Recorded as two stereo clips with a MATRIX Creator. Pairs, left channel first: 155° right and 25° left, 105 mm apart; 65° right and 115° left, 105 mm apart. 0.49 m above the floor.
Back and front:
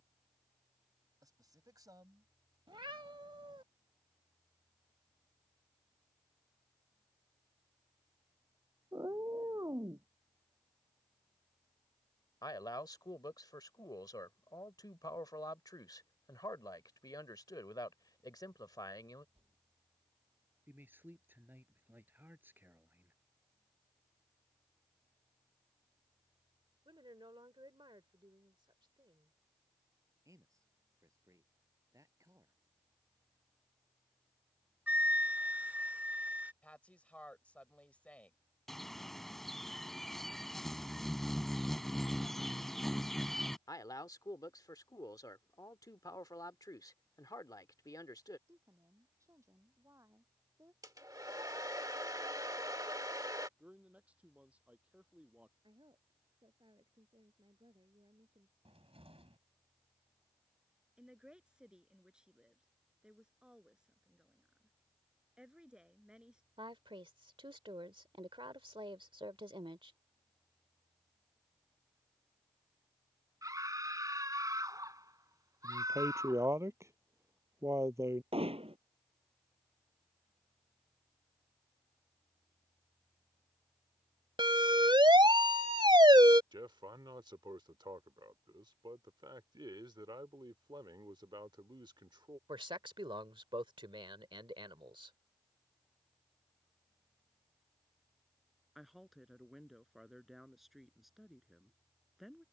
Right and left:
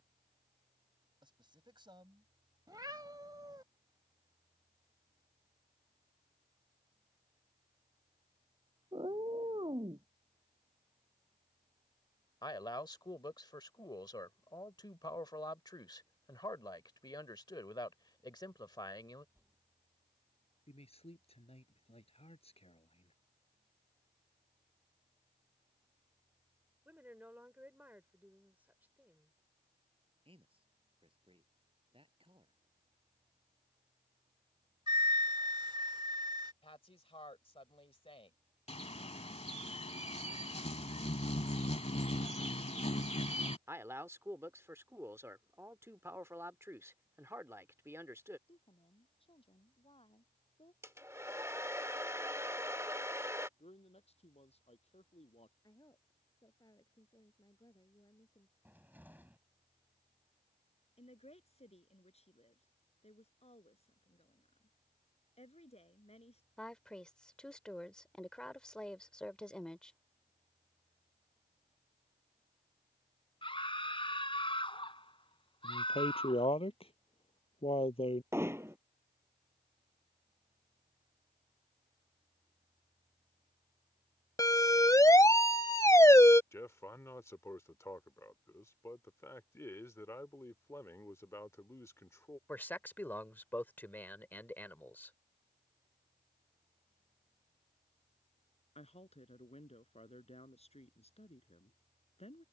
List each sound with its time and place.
1.2 s a man speaking: 75° left
2.7 s a cat meowing: 60° left
8.9 s a cat meowing: 80° left
12.4 s a man speaking: 110° right
19.4 s a whoosh: 45° left
20.7 s a man speaking: 50° right
26.9 s a woman speaking: 45° left
30.2 s a man speaking: 80° left
34.9 s a flute: 90° left
36.6 s a woman speaking: 80° right
38.7 s a bird: 70° right
43.7 s a man speaking: 165° left
48.5 s a woman speaking: 40° right
50.8 s a hair dryer: 60° left
53.6 s a man speaking: 55° right
55.6 s a woman speaking: 20° right
58.6 s a cupboard door: 40° left
61.0 s a woman speaking: 60° right
66.6 s a woman speaking: 15° left
73.4 s a scream: 35° right
75.6 s a man speaking: 40° right
78.3 s hammering: 45° left
84.4 s a siren: 15° right; by 86.4 s 10° right
86.5 s a man speaking: 10° right
92.5 s a man speaking: straight ahead
98.8 s a woman speaking: 65° right